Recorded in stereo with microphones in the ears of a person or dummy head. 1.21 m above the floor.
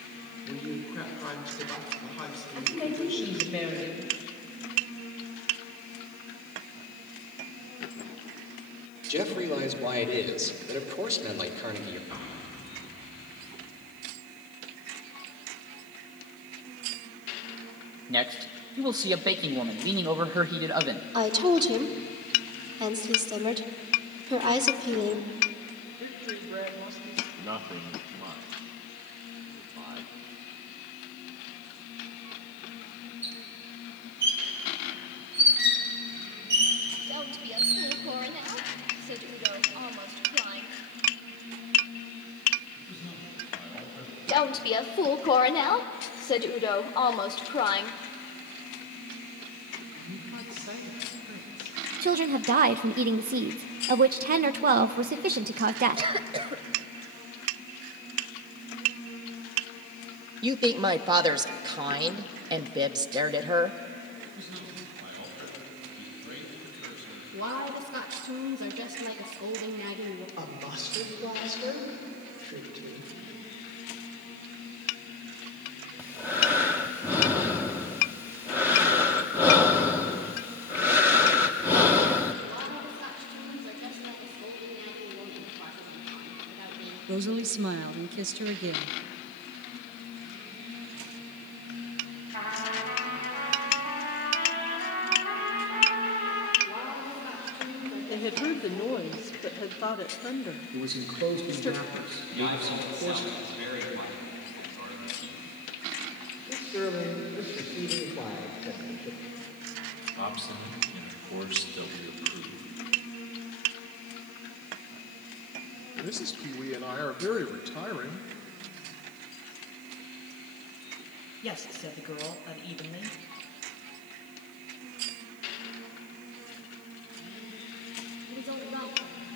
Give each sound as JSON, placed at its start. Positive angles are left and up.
{"t": 0.5, "sound": "a woman speaking", "side_deg": 10, "distance_m": 4.5}
{"t": 2.5, "sound": "a woman speaking", "side_deg": -5, "distance_m": 4.5}
{"t": 9.1, "sound": "a man speaking", "side_deg": -20, "distance_m": 3.0}
{"t": 12.1, "sound": "an explosion", "side_deg": -20, "distance_m": 7.5}
{"t": 18.1, "sound": "a man speaking", "side_deg": -20, "distance_m": 0.8}
{"t": 21.1, "sound": "a woman speaking", "side_deg": -25, "distance_m": 2.0}
{"t": 26.0, "sound": "a woman speaking", "side_deg": -45, "distance_m": 2.5}
{"t": 27.4, "sound": "a man speaking", "side_deg": -20, "distance_m": 1.2}
{"t": 33.2, "sound": "a squeak", "side_deg": -70, "distance_m": 3.0}
{"t": 37.1, "sound": "a woman speaking", "side_deg": -40, "distance_m": 1.9}
{"t": 42.8, "sound": "a man speaking", "side_deg": 0, "distance_m": 6.0}
{"t": 44.3, "sound": "a woman speaking", "side_deg": 25, "distance_m": 0.9}
{"t": 50.0, "sound": "a woman speaking", "side_deg": -55, "distance_m": 2.5}
{"t": 52.0, "sound": "a woman speaking", "side_deg": -45, "distance_m": 0.6}
{"t": 56.0, "sound": "a cough", "side_deg": -35, "distance_m": 1.2}
{"t": 60.4, "sound": "a woman speaking", "side_deg": -25, "distance_m": 1.1}
{"t": 64.2, "sound": "a man speaking", "side_deg": -70, "distance_m": 8.0}
{"t": 67.3, "sound": "a woman speaking", "side_deg": -70, "distance_m": 1.9}
{"t": 70.4, "sound": "a woman speaking", "side_deg": -35, "distance_m": 4.5}
{"t": 76.0, "sound": "breathing", "side_deg": -10, "distance_m": 1.4}
{"t": 82.4, "sound": "a woman speaking", "side_deg": -70, "distance_m": 3.5}
{"t": 87.1, "sound": "a woman speaking", "side_deg": -65, "distance_m": 0.9}
{"t": 92.3, "sound": "a trumpet", "side_deg": -50, "distance_m": 5.0}
{"t": 96.6, "sound": "a woman speaking", "side_deg": -15, "distance_m": 4.0}
{"t": 98.1, "sound": "a woman speaking", "side_deg": 25, "distance_m": 0.8}
{"t": 100.7, "sound": "a man speaking", "side_deg": -75, "distance_m": 2.0}
{"t": 102.3, "sound": "a man speaking", "side_deg": -85, "distance_m": 8.5}
{"t": 106.5, "sound": "a man speaking", "side_deg": -10, "distance_m": 3.5}
{"t": 110.2, "sound": "a man speaking", "side_deg": -80, "distance_m": 4.0}
{"t": 116.0, "sound": "a man speaking", "side_deg": 0, "distance_m": 1.1}
{"t": 121.4, "sound": "a man speaking", "side_deg": 25, "distance_m": 2.0}
{"t": 128.3, "sound": "a woman speaking", "side_deg": -45, "distance_m": 2.5}